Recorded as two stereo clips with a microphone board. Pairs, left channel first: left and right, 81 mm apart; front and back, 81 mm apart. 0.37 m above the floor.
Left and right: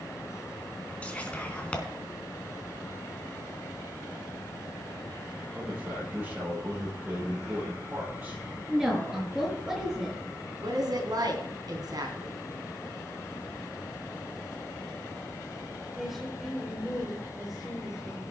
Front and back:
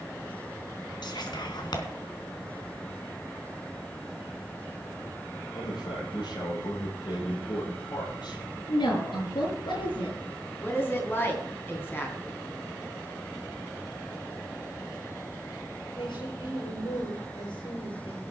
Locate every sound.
1.0 s whispering: 20° left, 3.5 m
5.5 s a man speaking: 25° right, 9.5 m
8.7 s a woman speaking: 10° right, 7 m
10.6 s a woman speaking: 60° right, 3.5 m
16.0 s a woman speaking: 5° right, 7.5 m